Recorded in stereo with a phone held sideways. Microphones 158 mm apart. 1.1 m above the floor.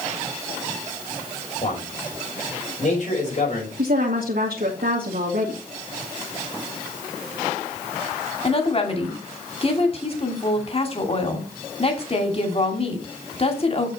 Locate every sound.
1.6 s a man speaking: 50° left (ahead or behind), 5 m
3.8 s a woman speaking: 80° right, 2 m
8.4 s a woman speaking: 40° left (ahead or behind), 2.5 m